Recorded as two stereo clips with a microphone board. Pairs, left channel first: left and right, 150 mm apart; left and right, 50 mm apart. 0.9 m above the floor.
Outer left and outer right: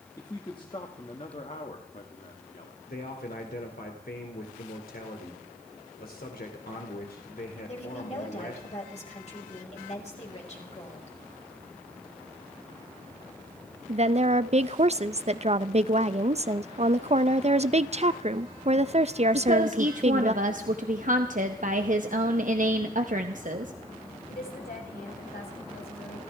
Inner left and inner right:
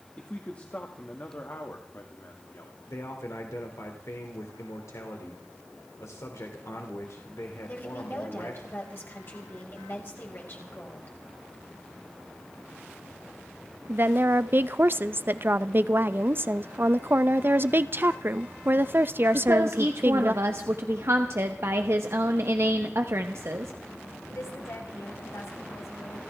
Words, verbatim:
If we could stop them another hour, Michael Mastriano. They often identified fame with immortality, a subject on which they had There can be no doubt about this country being immensely rich in gold. Then there are big horses that draw the big wagons, and on the corner there is a big tap room where the thirsty are served. Suppose each one of us were to be haunted by his own inane utterances.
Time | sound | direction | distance
0.2 | a man speaking | 25° left (ahead or behind) | 1.5 m
2.9 | a man speaking | 75° left (ahead or behind) | 2.5 m
7.7 | a woman speaking | 50° left (ahead or behind) | 4.5 m
13.9 | a woman speaking | 45° right (ahead or behind) | 0.5 m
19.3 | a woman speaking | 60° right (ahead or behind) | 0.9 m
24.3 | a woman speaking | 80° left | 4.5 m